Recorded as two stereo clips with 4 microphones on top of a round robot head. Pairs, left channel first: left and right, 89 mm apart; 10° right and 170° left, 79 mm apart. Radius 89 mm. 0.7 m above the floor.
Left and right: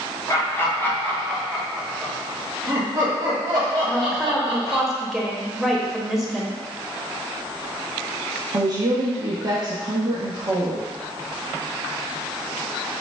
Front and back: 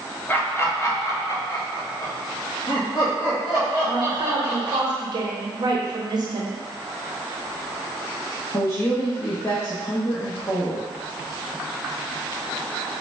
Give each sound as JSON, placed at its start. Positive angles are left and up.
{"t": 0.3, "sound": "laughter", "azimuth_deg": 50, "distance_m": 1.1}
{"t": 3.9, "sound": "a woman speaking", "azimuth_deg": 180, "distance_m": 0.9}
{"t": 8.5, "sound": "a woman speaking", "azimuth_deg": -65, "distance_m": 0.7}